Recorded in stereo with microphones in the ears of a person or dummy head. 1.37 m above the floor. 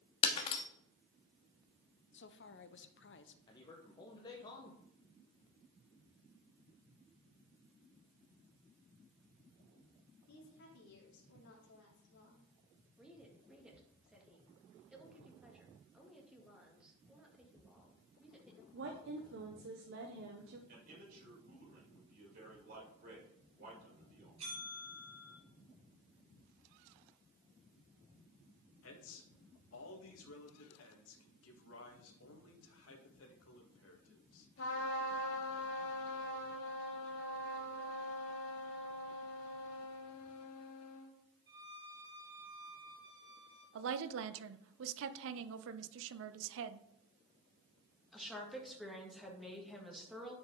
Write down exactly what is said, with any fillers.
So far, I was surprised. Have you heard from home today, Tom? These happy years were not to last long. Read it, read it, said he. It will give you pleasure. Only a few lines. It will not take you long. Read it. What influences led him to... An immature Ulleran would be a very light red, white under the arm. Hence, all these relative ends can give rise only to hypothetical imperatives. A lighted lantern was kept hanging over Mister Shimerda's head. A sharp experience had made him as thorough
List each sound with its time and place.
0.2 s breaking glass: 30° left (ahead or behind), 1.0 m
2.1 s a woman speaking: 60° left (ahead or behind), 0.8 m
3.5 s a man speaking: 25° left (ahead or behind), 1.1 m
10.3 s a woman speaking: 70° left (ahead or behind), 2.5 m
13.0 s a woman speaking: 10° right (ahead or behind), 2 m
18.7 s a woman speaking: 55° right (ahead or behind), 0.8 m
20.7 s a man speaking: 50° right (ahead or behind), 4.5 m
24.4 s a bell: 40° right (ahead or behind), 4 m
28.8 s a man speaking: 85° left, 1.6 m
34.6 s a trumpet: 75° left (ahead or behind), 1.8 m
41.5 s a violin: 15° right (ahead or behind), 1.0 m
43.8 s a woman speaking: 80° right, 0.7 m
48.1 s a woman speaking: 5° right (ahead or behind), 1.8 m